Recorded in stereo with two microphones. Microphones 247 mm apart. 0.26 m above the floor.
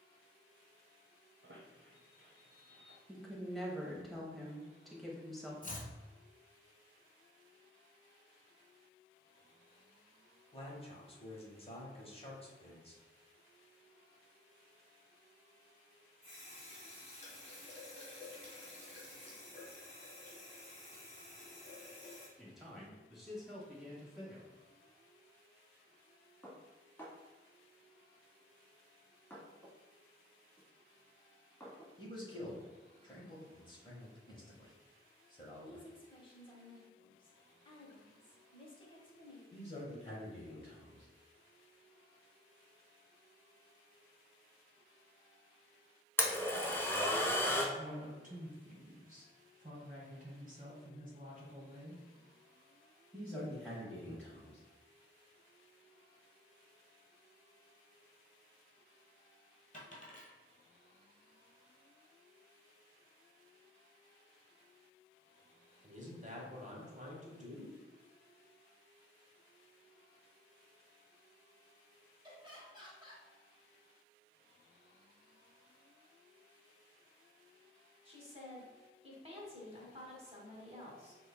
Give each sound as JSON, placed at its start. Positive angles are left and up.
{"t": 1.4, "sound": "a squeak", "side_deg": -55, "distance_m": 1.0}
{"t": 3.1, "sound": "a woman speaking", "side_deg": 0, "distance_m": 0.9}
{"t": 5.6, "sound": "chopping", "side_deg": 35, "distance_m": 0.8}
{"t": 10.5, "sound": "a man speaking", "side_deg": 25, "distance_m": 1.1}
{"t": 16.2, "sound": "a running tap", "side_deg": 30, "distance_m": 1.8}
{"t": 22.4, "sound": "a man speaking", "side_deg": 0, "distance_m": 1.5}
{"t": 26.4, "sound": "dishes clattering", "side_deg": 10, "distance_m": 1.5}
{"t": 32.0, "sound": "a man speaking", "side_deg": 20, "distance_m": 0.9}
{"t": 35.6, "sound": "a woman speaking", "side_deg": 20, "distance_m": 1.1}
{"t": 39.5, "sound": "a man speaking", "side_deg": 25, "distance_m": 1.3}
{"t": 46.2, "sound": "a blender", "side_deg": 10, "distance_m": 0.7}
{"t": 47.8, "sound": "a woman speaking", "side_deg": -35, "distance_m": 1.5}
{"t": 53.1, "sound": "a man speaking", "side_deg": 5, "distance_m": 1.2}
{"t": 59.7, "sound": "a dropped coin", "side_deg": 35, "distance_m": 1.6}
{"t": 65.8, "sound": "a man speaking", "side_deg": -30, "distance_m": 1.1}
{"t": 72.2, "sound": "laughter", "side_deg": -20, "distance_m": 0.9}
{"t": 78.0, "sound": "a woman speaking", "side_deg": -25, "distance_m": 1.6}